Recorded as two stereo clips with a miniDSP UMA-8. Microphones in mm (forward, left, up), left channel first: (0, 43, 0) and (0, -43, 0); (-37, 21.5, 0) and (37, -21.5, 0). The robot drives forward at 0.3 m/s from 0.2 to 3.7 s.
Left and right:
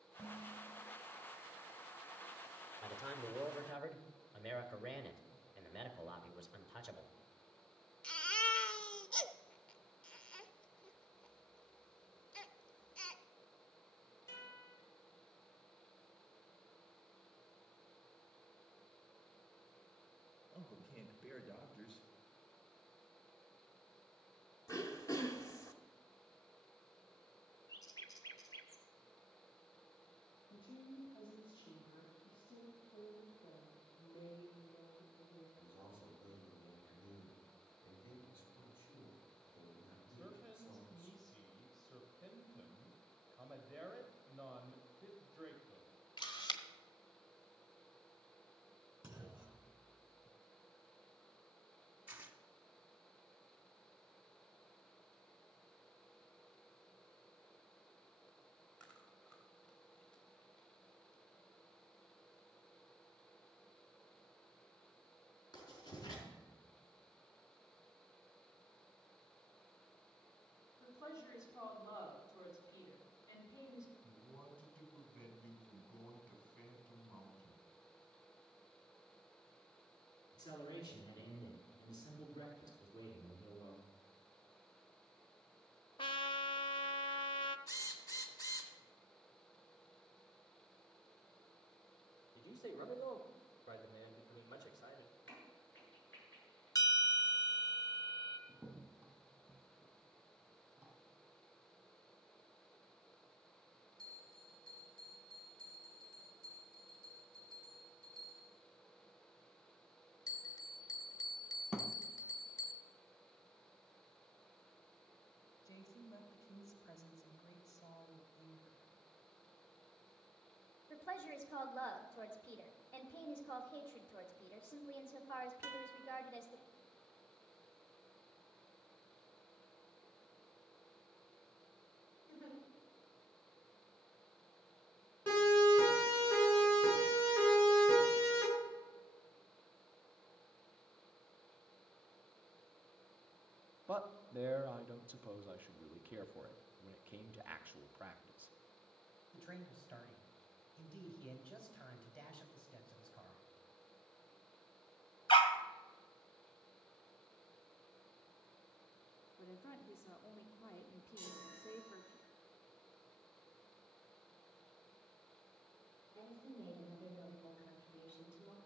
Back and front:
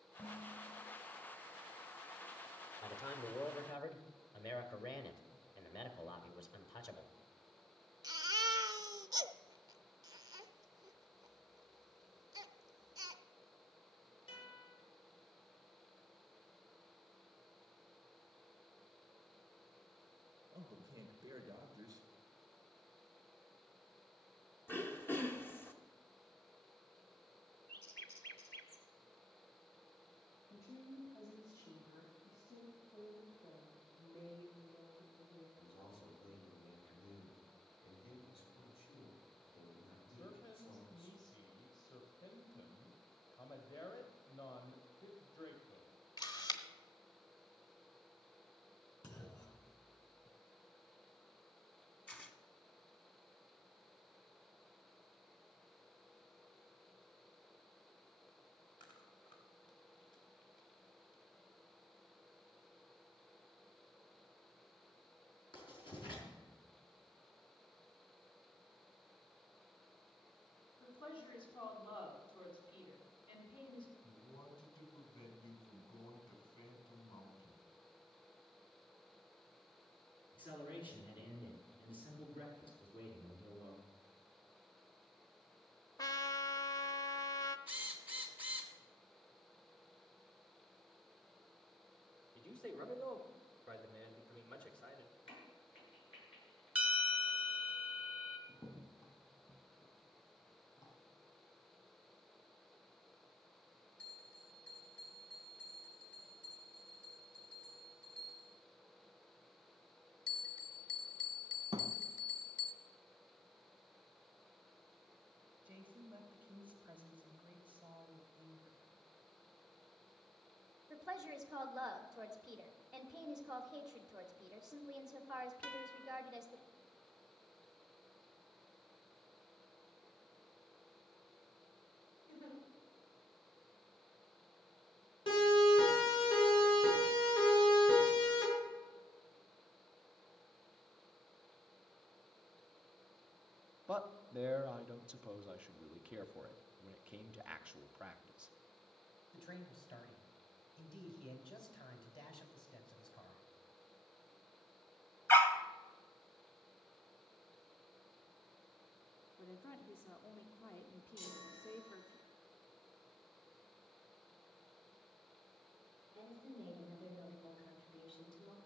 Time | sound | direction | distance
0.2 | dishes clattering | 175° right | 6.5 m
2.8 | a man speaking | 175° left | 1.1 m
8.0 | a baby crying | 15° left | 0.6 m
14.3 | a guitar | 145° left | 8 m
20.5 | a man speaking | 10° left | 2.5 m
24.7 | throat clearing | 100° left | 1.0 m
27.7 | a bird | 100° left | 1.6 m
30.5 | a woman speaking | 100° left | 3.5 m
35.6 | a man speaking | 155° left | 8.5 m
40.1 | a man speaking | 175° left | 2 m
46.2 | a camera shutter | 115° left | 1.4 m
49.0 | a clunk | 160° right | 1.8 m
52.1 | tearing paper | 145° right | 1.1 m
58.8 | chewing | 170° left | 3 m
65.5 | writing | 130° left | 5 m
70.8 | a woman speaking | 140° left | 5 m
74.0 | a man speaking | 165° left | 3.5 m
80.3 | a man speaking | 130° left | 6.5 m
86.0 | a trumpet | 105° left | 0.7 m
87.7 | a drill | 45° left | 3 m
92.3 | a man speaking | 75° left | 1.8 m
95.3 | a crack | 160° left | 7.5 m
96.8 | a bell | 45° left | 1.6 m
98.5 | a crack | 160° right | 4 m
104.0 | a bell | 80° left | 4.5 m
110.3 | a bell | 130° left | 1.7 m
111.7 | a thud | 5° left | 1.3 m
115.7 | a woman speaking | 40° left | 2.5 m
120.9 | a woman speaking | 45° left | 1.4 m
125.6 | a guitar | 140° right | 1.0 m
132.3 | a giggle | 165° left | 5.5 m
135.3 | a siren | 160° left | 8 m
143.9 | a man speaking | 75° right | 0.6 m
149.3 | a man speaking | 165° left | 3 m
155.3 | a dog barking | 85° left | 1.2 m
159.4 | a woman speaking | 110° left | 0.9 m
161.2 | a chime | 160° left | 4 m
166.1 | a woman speaking | 155° left | 6.5 m